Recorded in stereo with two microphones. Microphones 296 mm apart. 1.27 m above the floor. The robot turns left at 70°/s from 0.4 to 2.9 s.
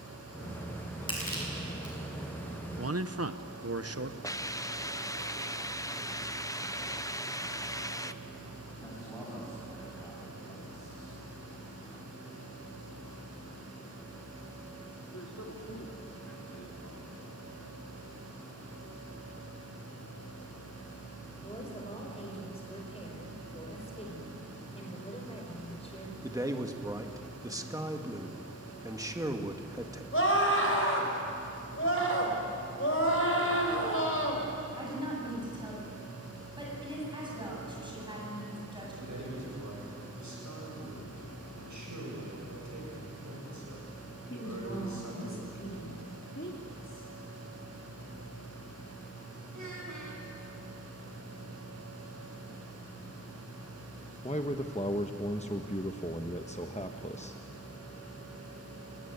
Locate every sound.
1.1 s crushing: 15° left (ahead or behind), 9 m; by 1.9 s 75° left (ahead or behind), 9 m
2.8 s a man speaking: 45° right (ahead or behind), 1.1 m; by 4.1 s 55° right (ahead or behind), 1.1 m
4.2 s a hiss: 10° left (ahead or behind), 0.6 m
8.8 s a man speaking: 10° left (ahead or behind), 8 m
15.1 s a man speaking: 60° left (ahead or behind), 2.5 m
21.4 s a woman speaking: 20° left (ahead or behind), 5 m
26.2 s a man speaking: 10° right (ahead or behind), 1.6 m
30.1 s a scream: 45° left (ahead or behind), 5.5 m
34.8 s a woman speaking: 15° right (ahead or behind), 8 m
39.0 s a man speaking: 75° right (ahead or behind), 8 m
44.3 s a woman speaking: 45° left (ahead or behind), 2.5 m
49.5 s a child speaking: 80° right, 7 m
54.2 s a man speaking: 25° left (ahead or behind), 0.9 m